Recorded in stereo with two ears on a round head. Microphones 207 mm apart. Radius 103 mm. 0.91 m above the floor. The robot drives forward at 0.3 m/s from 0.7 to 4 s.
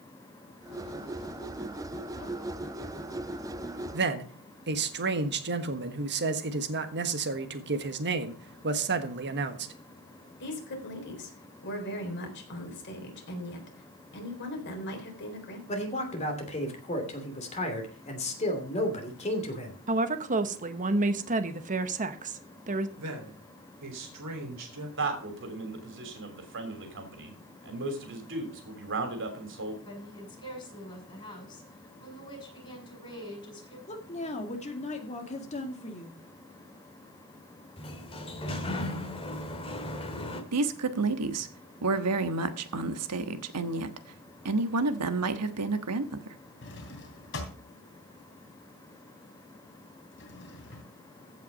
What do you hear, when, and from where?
3.9 s a man speaking: 50° right (ahead or behind), 1.4 m
10.4 s a woman speaking: 50° left (ahead or behind), 3.5 m
15.7 s a man speaking: 30° left (ahead or behind), 3 m
19.9 s a woman speaking: 35° right (ahead or behind), 1.1 m
23.0 s a man speaking: 80° right, 3 m
25.0 s a man speaking: 55° right (ahead or behind), 3.5 m
29.9 s a woman speaking: 25° left (ahead or behind), 8 m
33.9 s a woman speaking: 30° left (ahead or behind), 2 m
37.8 s a sliding door: 25° left (ahead or behind), 1.7 m
40.5 s a woman speaking: 75° right (ahead or behind), 1.3 m
46.6 s a drawer: 55° left (ahead or behind), 3 m